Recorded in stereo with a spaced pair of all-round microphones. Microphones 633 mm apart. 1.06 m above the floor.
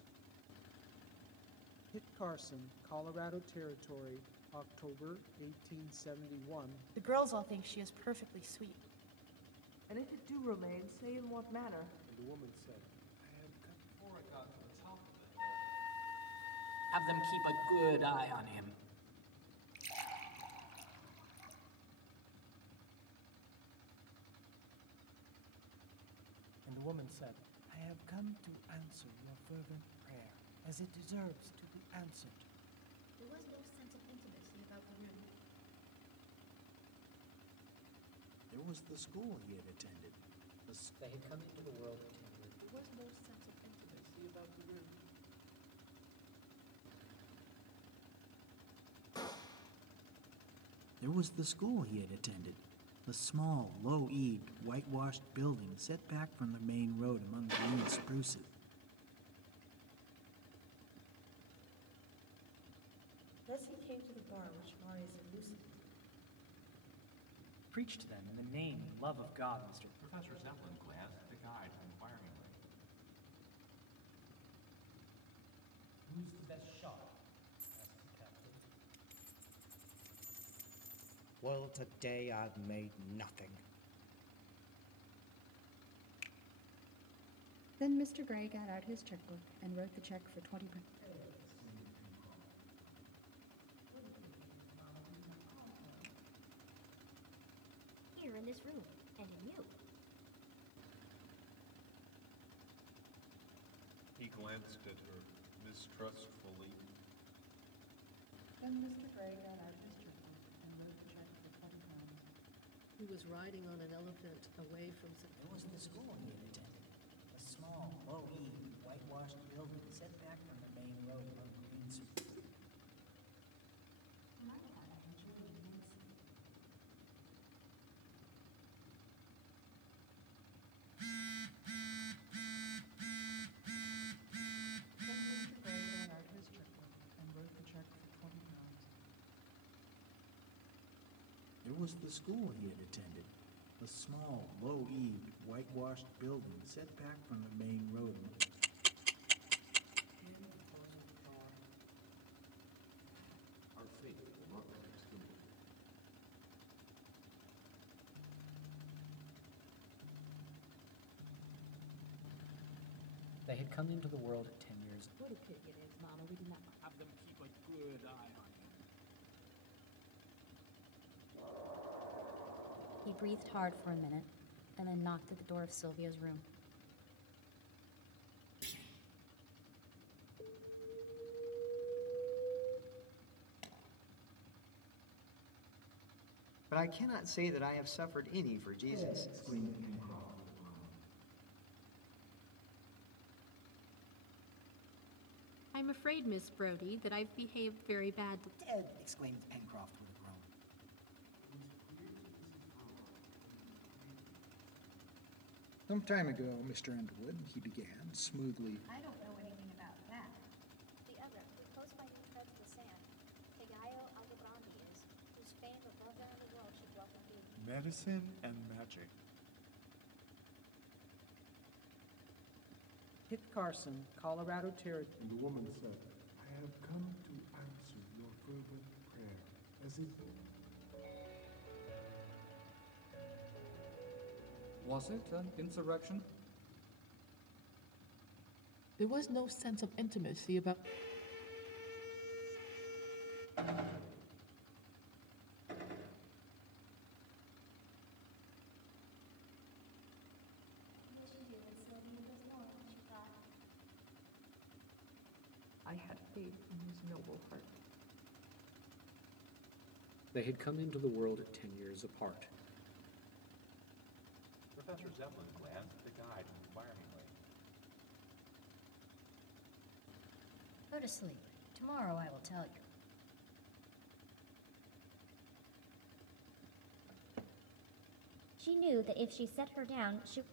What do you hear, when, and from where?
1.9 s a woman speaking: 5° left (ahead or behind), 0.7 m
7.0 s a woman speaking: 55° right (ahead or behind), 0.9 m
9.9 s a woman speaking: 30° left (ahead or behind), 1.3 m
12.1 s a man speaking: 65° right (ahead or behind), 1.9 m
13.8 s a man speaking: 35° right (ahead or behind), 7 m
15.4 s a flute: 30° left (ahead or behind), 3 m
16.9 s a man speaking: 35° right (ahead or behind), 1.7 m
19.8 s a splash: 50° left (ahead or behind), 4 m
26.7 s a man speaking: 45° right (ahead or behind), 0.9 m
33.2 s a woman speaking: 20° right (ahead or behind), 5 m
38.5 s a man speaking: 60° right (ahead or behind), 1.5 m
41.0 s a man speaking: 10° right (ahead or behind), 4.5 m
42.6 s a woman speaking: 55° right (ahead or behind), 2 m
49.1 s a gunshot: 5° left (ahead or behind), 0.6 m
51.0 s a man speaking: 25° right (ahead or behind), 0.7 m
57.5 s a zipper: 65° right (ahead or behind), 2.0 m
63.5 s a woman speaking: 10° left (ahead or behind), 6.5 m
67.7 s a man speaking: 45° right (ahead or behind), 2.5 m
70.0 s a man speaking: 35° right (ahead or behind), 7 m
76.1 s a man speaking: 35° left (ahead or behind), 5 m
77.6 s a dropped coin: 80° right, 4.5 m
81.4 s a man speaking: 15° left (ahead or behind), 0.7 m
86.2 s a finger snap: 60° left (ahead or behind), 0.9 m
87.8 s a woman speaking: 15° right (ahead or behind), 1.3 m
90.9 s a man speaking: 15° left (ahead or behind), 7.5 m
93.9 s a woman speaking: 25° left (ahead or behind), 5.5 m
96.0 s a finger snap: 55° right (ahead or behind), 2.5 m
98.2 s a woman speaking: 30° right (ahead or behind), 1.5 m
104.2 s a man speaking: 65° right (ahead or behind), 3.5 m
108.6 s a woman speaking: 40° right (ahead or behind), 3.5 m
113.0 s a woman speaking: 20° left (ahead or behind), 1.2 m
115.4 s a man speaking: 75° right (ahead or behind), 6.5 m
122.2 s a snare drum: 50° right (ahead or behind), 3 m
124.4 s a woman speaking: 40° left (ahead or behind), 9 m
130.9 s a phone buzzing: 45° right (ahead or behind), 0.9 m
135.1 s a woman speaking: 65° right (ahead or behind), 5.5 m
141.6 s a man speaking: 60° right (ahead or behind), 1.7 m
148.4 s ticking: 75° right (ahead or behind), 1.1 m
150.2 s a drawer: 40° right (ahead or behind), 3 m
153.8 s a man speaking: 40° right (ahead or behind), 8 m
157.9 s a phone buzzing: 55° right (ahead or behind), 1.4 m
163.5 s a man speaking: 55° left (ahead or behind), 0.8 m
165.2 s a woman speaking: 25° right (ahead or behind), 1.1 m
166.8 s a man speaking: 25° right (ahead or behind), 1.3 m
171.3 s an explosion: 65° right (ahead or behind), 2.5 m
173.1 s a woman speaking: 45° left (ahead or behind), 0.8 m
178.6 s a clunk: 70° right (ahead or behind), 7.5 m
180.4 s an alarm: 70° right (ahead or behind), 4.5 m
183.6 s a clap: 50° left (ahead or behind), 4 m
186.7 s a man speaking: 80° left, 1.0 m
188.8 s a man speaking: 25° right (ahead or behind), 9 m
195.7 s a woman speaking: 25° left (ahead or behind), 0.6 m
198.6 s a man speaking: 40° right (ahead or behind), 1.6 m
201.4 s a man speaking: 35° left (ahead or behind), 9.5 m
205.9 s a man speaking: 15° left (ahead or behind), 0.9 m
208.9 s a woman speaking: centre (ahead or behind), 7 m
211.1 s a woman speaking: 55° right (ahead or behind), 3 m
217.6 s a man speaking: 55° right (ahead or behind), 1.3 m
223.3 s a woman speaking: 5° left (ahead or behind), 1.3 m
225.2 s a man speaking: 35° left (ahead or behind), 1.9 m
230.2 s a piano: 70° right (ahead or behind), 1.4 m
234.8 s a man speaking: 25° right (ahead or behind), 1.5 m
239.0 s a woman speaking: 15° left (ahead or behind), 0.7 m
240.8 s a violin: 50° left (ahead or behind), 3 m
243.6 s a gunshot: 45° right (ahead or behind), 2.5 m
245.7 s a gunshot: 15° right (ahead or behind), 1.8 m
250.9 s a woman speaking: 35° right (ahead or behind), 6 m
255.8 s a woman speaking: 35° right (ahead or behind), 2 m
260.3 s a man speaking: 15° left (ahead or behind), 1.2 m
264.8 s a man speaking: 80° right, 3 m
270.9 s a woman speaking: 55° left (ahead or behind), 1.2 m
277.1 s a cupboard door: 50° right (ahead or behind), 0.7 m
278.6 s a woman speaking: 50° right (ahead or behind), 0.6 m